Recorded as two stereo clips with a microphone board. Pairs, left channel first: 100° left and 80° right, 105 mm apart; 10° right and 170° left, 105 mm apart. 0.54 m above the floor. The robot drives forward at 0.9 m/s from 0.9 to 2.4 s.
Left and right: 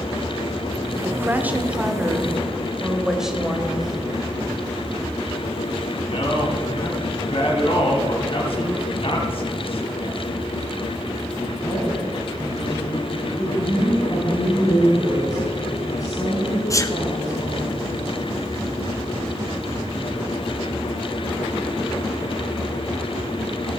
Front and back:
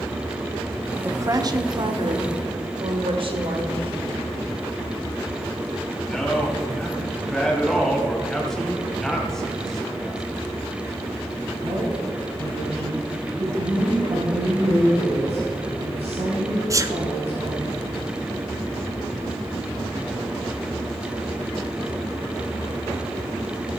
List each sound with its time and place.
1.0 s a woman speaking: 130° right, 0.9 m; by 4.3 s 165° right, 1.8 m
6.0 s a man speaking: 75° left, 3 m
11.6 s a woman speaking: 160° left, 4.5 m
16.7 s a sneeze: 130° left, 0.9 m